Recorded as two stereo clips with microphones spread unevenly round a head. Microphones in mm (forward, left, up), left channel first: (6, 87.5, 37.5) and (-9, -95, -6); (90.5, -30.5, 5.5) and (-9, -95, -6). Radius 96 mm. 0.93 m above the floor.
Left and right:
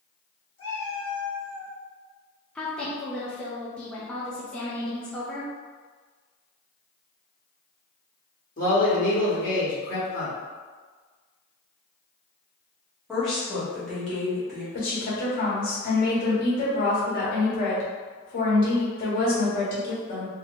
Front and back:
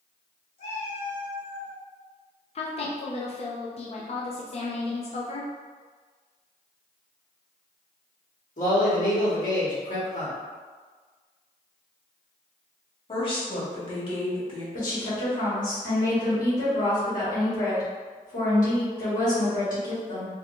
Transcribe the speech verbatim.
How thankful little Phil will be when all this examining is over. Slowly, the needle of the gauge crept up. First look that they gave at the But she kept her promise, and made them eat their broth without any bread, for indeed there was no bread to give them.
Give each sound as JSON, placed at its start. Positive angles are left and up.
{"t": 0.6, "sound": "a cat meowing", "azimuth_deg": 30, "distance_m": 1.6}
{"t": 2.5, "sound": "a woman speaking", "azimuth_deg": -5, "distance_m": 0.6}
{"t": 8.6, "sound": "a man speaking", "azimuth_deg": 35, "distance_m": 1.7}
{"t": 13.1, "sound": "a woman speaking", "azimuth_deg": -10, "distance_m": 2.0}
{"t": 14.7, "sound": "a woman speaking", "azimuth_deg": 40, "distance_m": 1.8}